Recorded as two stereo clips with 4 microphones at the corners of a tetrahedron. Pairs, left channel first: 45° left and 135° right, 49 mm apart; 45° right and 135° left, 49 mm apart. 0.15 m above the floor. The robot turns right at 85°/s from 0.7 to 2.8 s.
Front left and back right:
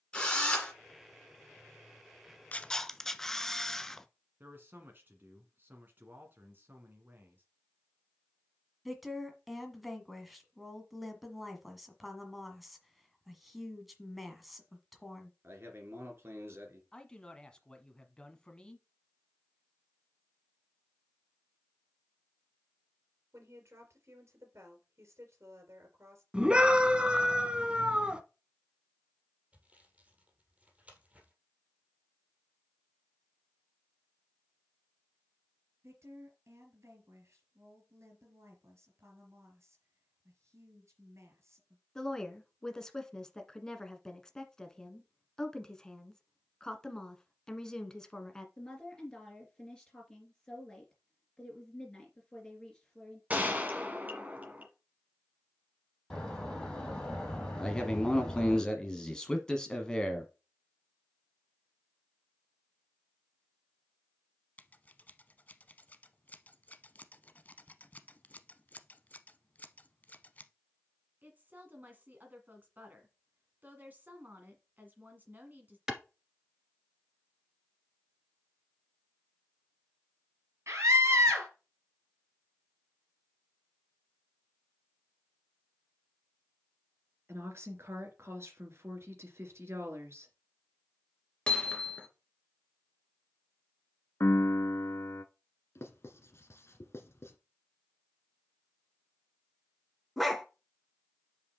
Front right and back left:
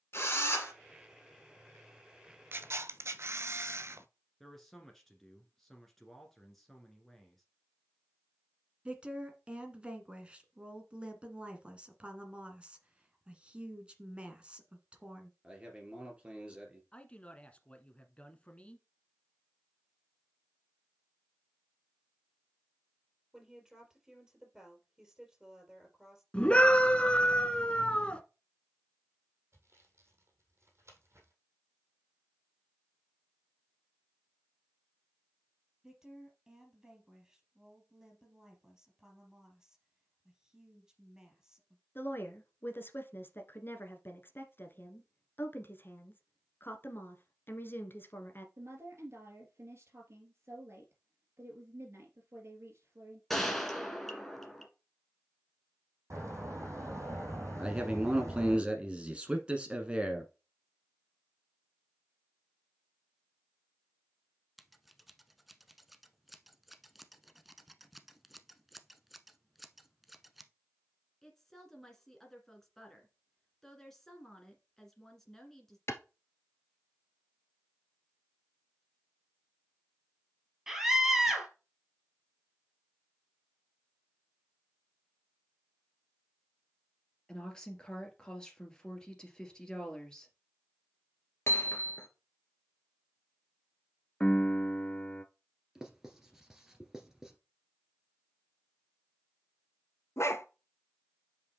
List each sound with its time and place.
0.1 s a drill: 25° right, 2.5 m; by 0.7 s 20° right, 2.5 m
2.5 s a camera shutter: 100° left, 0.6 m; by 4.1 s 125° left, 0.6 m
4.4 s a man speaking: 130° right, 1.5 m
8.8 s a woman speaking: 140° left, 1.4 m
15.4 s a man speaking: 165° right, 3 m
16.9 s a man speaking: 15° right, 1.2 m
23.3 s a woman speaking: 150° right, 3.5 m
26.3 s a scream: 90° right, 1.2 m
29.5 s sawing: 160° left, 2.5 m
35.8 s a woman speaking: 150° right, 3.5 m
42.0 s a woman speaking: 30° right, 1.5 m
48.6 s a woman speaking: 115° left, 3 m
53.3 s a gunshot: 125° right, 1.7 m
56.1 s a door slam: 120° left, 3.5 m
57.6 s a man speaking: 100° left, 1.1 m
64.6 s scissors: 50° left, 0.7 m
71.2 s a woman speaking: 125° right, 1.7 m
75.9 s a clap: 60° right, 1.5 m
80.7 s a scream: 145° right, 3.5 m
87.3 s a woman speaking: 120° right, 2.5 m
91.5 s hammering: 25° right, 1.7 m
94.2 s a piano: 20° left, 0.6 m
95.8 s writing: 55° left, 1.7 m
100.2 s a dog barking: 45° right, 1.0 m